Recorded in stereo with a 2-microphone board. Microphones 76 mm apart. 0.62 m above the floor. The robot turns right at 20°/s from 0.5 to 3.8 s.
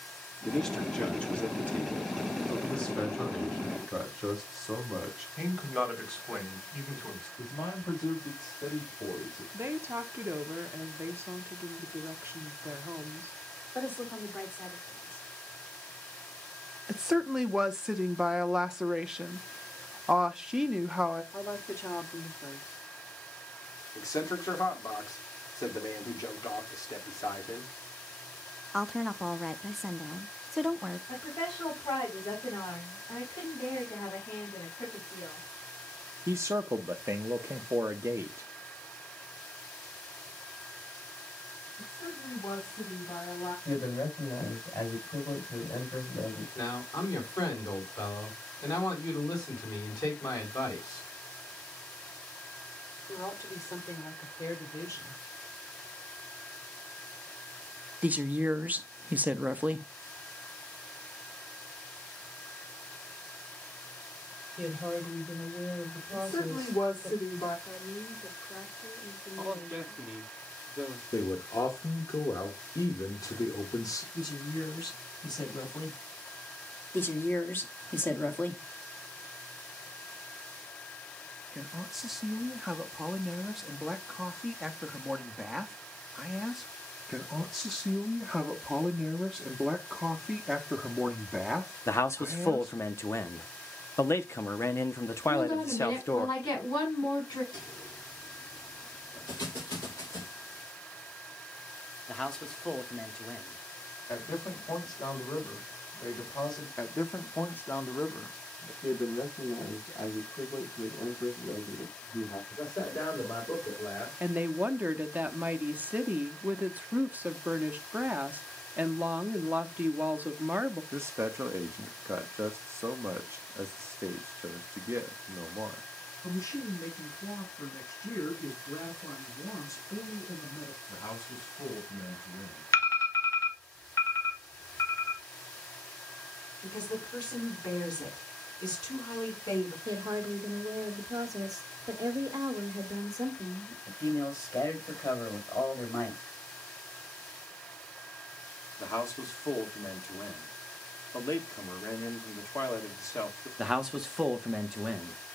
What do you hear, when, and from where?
0.5 s a man speaking: 10° left, 1.3 m; by 2.6 s 50° left, 1.3 m
2.7 s a man speaking: 15° left (ahead or behind), 2.5 m; by 5.3 s 5° right (ahead or behind), 2.5 m
5.4 s a man speaking: 15° left (ahead or behind), 3 m
7.4 s a man speaking: 75° left (ahead or behind), 4 m
9.5 s a woman speaking: 35° right (ahead or behind), 0.9 m
13.8 s a woman speaking: 30° left (ahead or behind), 1.9 m
16.9 s a woman speaking: 5° right (ahead or behind), 0.7 m
21.3 s a woman speaking: 40° left (ahead or behind), 1.5 m
23.9 s a man speaking: 55° left (ahead or behind), 1.7 m
28.7 s a woman speaking: centre (ahead or behind), 0.5 m
31.1 s a woman speaking: 80° left, 5.5 m
36.3 s a man speaking: 35° right (ahead or behind), 0.7 m
41.8 s a woman speaking: 55° left (ahead or behind), 4 m
43.6 s a man speaking: 60° left (ahead or behind), 4.5 m
46.5 s a man speaking: 60° left (ahead or behind), 3 m
53.1 s a woman speaking: 45° left (ahead or behind), 2.5 m
58.0 s a woman speaking: 20° right (ahead or behind), 0.6 m
64.6 s a woman speaking: 5° left (ahead or behind), 3 m
66.1 s a woman speaking: 75° left (ahead or behind), 6.5 m
67.7 s a woman speaking: 15° left (ahead or behind), 2.5 m
69.4 s a man speaking: 10° right (ahead or behind), 1.4 m
71.1 s a man speaking: 50° left (ahead or behind), 1.2 m
74.1 s a woman speaking: 75° left (ahead or behind), 4 m
76.9 s a woman speaking: 30° left (ahead or behind), 1.3 m
81.5 s a man speaking: 5° right (ahead or behind), 0.9 m
87.1 s a man speaking: centre (ahead or behind), 0.8 m
91.9 s a man speaking: 35° left (ahead or behind), 0.7 m
95.3 s a woman speaking: 70° left (ahead or behind), 7 m
97.5 s footsteps: 75° left (ahead or behind), 6.5 m; by 100.7 s 65° left (ahead or behind), 6 m
102.1 s a man speaking: 10° left (ahead or behind), 1.1 m
104.1 s a man speaking: 65° left (ahead or behind), 3 m
106.8 s a man speaking: 30° left (ahead or behind), 0.9 m
108.8 s a man speaking: 75° left (ahead or behind), 5 m
112.5 s a man speaking: 50° left (ahead or behind), 2.5 m
114.2 s a woman speaking: 25° right (ahead or behind), 0.7 m
120.9 s a man speaking: 35° right (ahead or behind), 0.8 m
126.2 s a man speaking: 50° left (ahead or behind), 5 m
130.9 s a man speaking: 60° left (ahead or behind), 6 m
132.7 s an alarm: 45° left (ahead or behind), 1.9 m
136.6 s a woman speaking: 70° left (ahead or behind), 4.5 m
139.8 s a woman speaking: 55° right (ahead or behind), 1.7 m
143.9 s a man speaking: 50° left (ahead or behind), 3 m
148.8 s a man speaking: 45° left (ahead or behind), 1.4 m
153.6 s a man speaking: 5° right (ahead or behind), 0.8 m